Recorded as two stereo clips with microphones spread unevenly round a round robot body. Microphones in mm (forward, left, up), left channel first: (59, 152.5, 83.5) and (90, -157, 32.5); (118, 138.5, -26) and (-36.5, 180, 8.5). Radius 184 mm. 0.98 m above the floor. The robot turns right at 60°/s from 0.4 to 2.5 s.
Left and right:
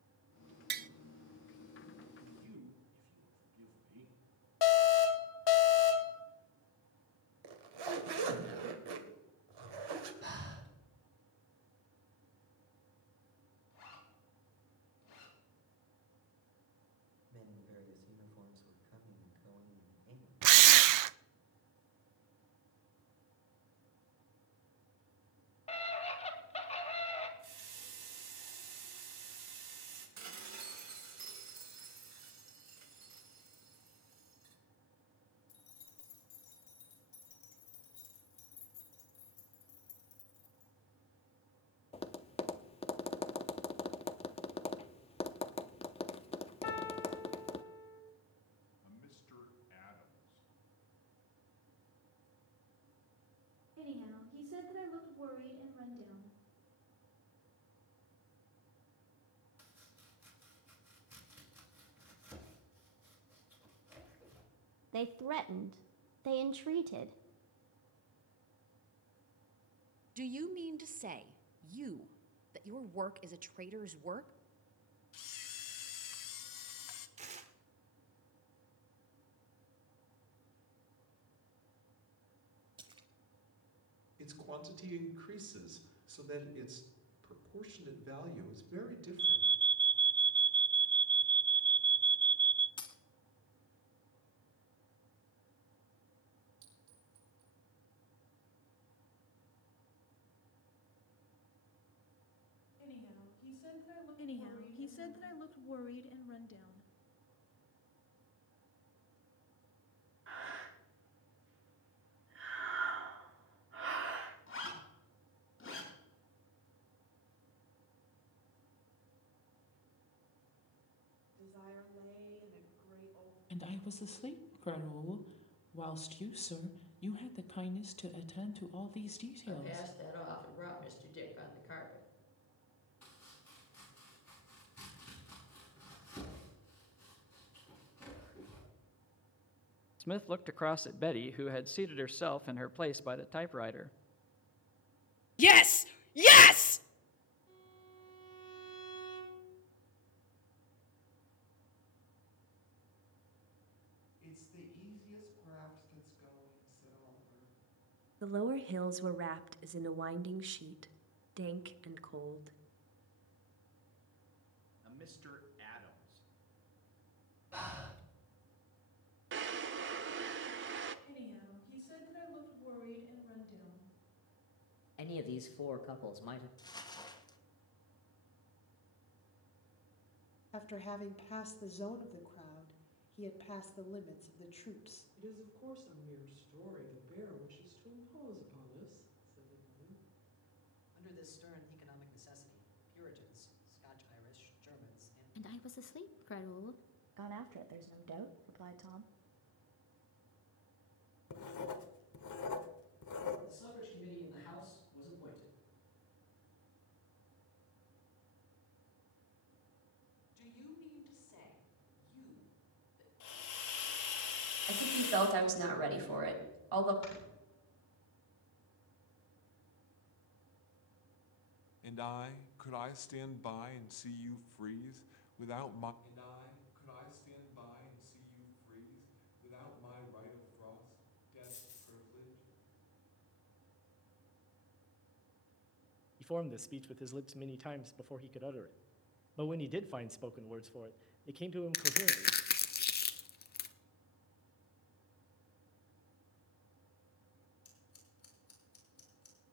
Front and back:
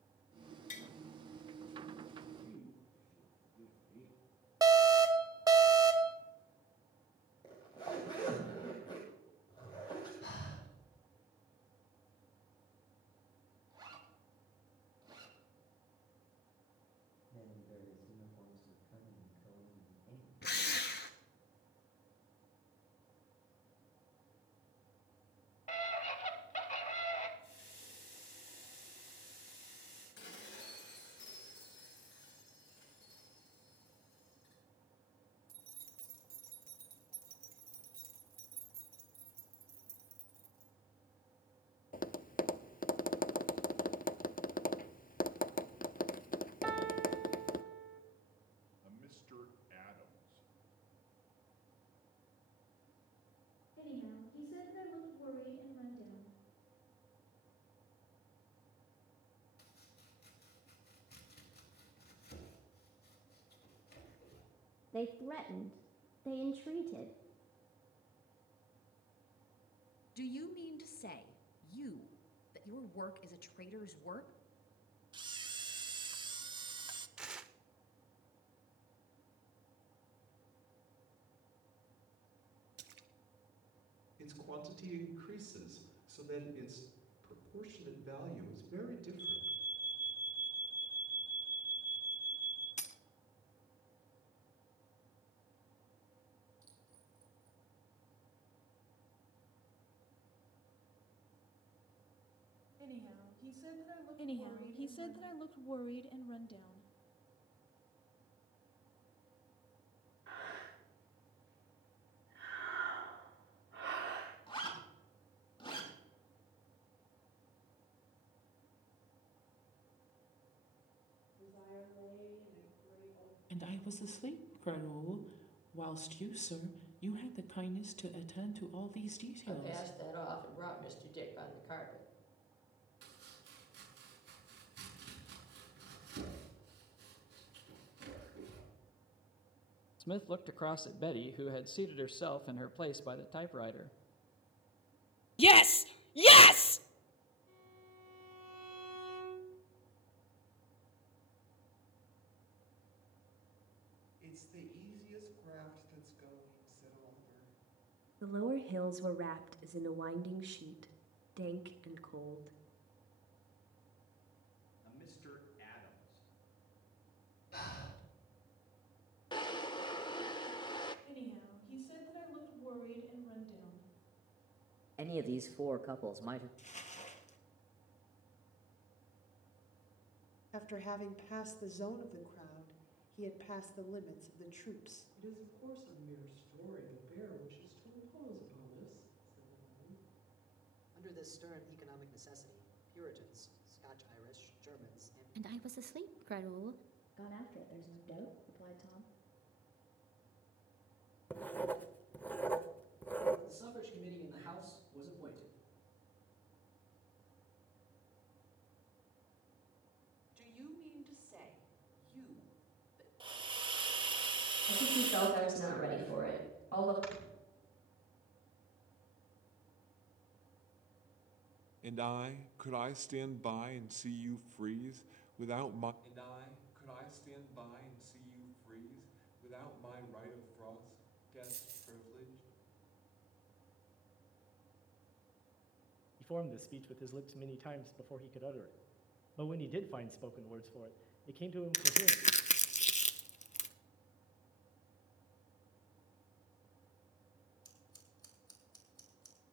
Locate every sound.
0.7 s tapping: 35° right, 0.5 m; by 0.9 s 25° right, 0.5 m
2.2 s a man speaking: 125° right, 6.5 m; by 4.2 s 105° right, 6.5 m
4.6 s an alarm: 95° left, 3 m
7.4 s a zipper: 95° right, 2 m
10.2 s breathing: 25° right, 4 m
13.7 s a zipper: 100° left, 8 m
17.3 s a man speaking: 95° right, 4.5 m
20.4 s a drill: 55° right, 0.5 m
25.7 s a scream: 25° left, 4 m
27.4 s a running tap: 60° right, 5.5 m
30.2 s dishes clattering: 50° right, 4 m
35.5 s keys jangling: 140° left, 4 m
41.9 s tapping: 30° left, 0.7 m
46.6 s a piano: 75° left, 5 m
48.8 s a man speaking: 130° left, 2 m
53.8 s a woman speaking: 40° right, 3 m
59.6 s chopping: straight ahead, 5 m
64.9 s a woman speaking: 95° right, 0.6 m
70.2 s a woman speaking: 20° right, 0.8 m
75.1 s a camera shutter: 100° left, 1.4 m
77.2 s tearing paper: 150° right, 0.6 m
82.8 s a splash: 165° right, 0.6 m
84.2 s a man speaking: 140° right, 3 m
89.2 s an alarm: 55° right, 0.9 m
92.8 s a dropped coin: 30° left, 1.3 m
96.6 s a clink: 110° right, 7.5 m
102.8 s a woman speaking: 95° left, 5.5 m
104.2 s a woman speaking: 40° left, 1.6 m
110.3 s breathing: 140° right, 1.7 m
114.5 s a zipper: 45° left, 9.5 m
121.3 s a woman speaking: 80° right, 5 m
123.5 s a woman speaking: 20° left, 2 m
129.5 s a woman speaking: 45° left, 7 m
133.0 s chopping: straight behind, 6.5 m
140.0 s a man speaking: straight ahead, 0.5 m
145.4 s a shout: 25° left, 0.6 m
147.5 s a violin: 20° left, 7.5 m
154.2 s a woman speaking: 145° left, 8.5 m
158.2 s a woman speaking: 140° right, 0.7 m
164.8 s a man speaking: 40° right, 2.5 m
167.5 s breathing: straight ahead, 2.5 m
169.3 s a drawer: 70° right, 0.6 m
171.1 s a woman speaking: 35° left, 10 m
175.0 s a man speaking: 85° left, 1.3 m
176.6 s crumpling: 15° left, 1.8 m
180.5 s a woman speaking: 20° left, 3 m
185.2 s a woman speaking: 155° right, 5.5 m
190.9 s a man speaking: 95° left, 3.5 m
195.3 s a woman speaking: 150° left, 0.9 m
197.2 s a woman speaking: 70° right, 1.2 m
201.3 s writing: 70° left, 1.6 m
203.5 s a man speaking: 90° left, 9.5 m
210.4 s a woman speaking: 80° left, 5 m
213.2 s a hiss: 105° left, 4.5 m
214.7 s a woman speaking: 85° right, 4.5 m
217.0 s snoring: 65° left, 8 m
221.8 s a man speaking: 110° left, 0.7 m
226.0 s a man speaking: 70° left, 7.5 m
231.4 s a dropped coin: 155° left, 2.5 m
236.2 s a man speaking: 30° right, 0.8 m
241.7 s a crack: 35° left, 1.2 m
247.7 s scissors: 50° left, 6 m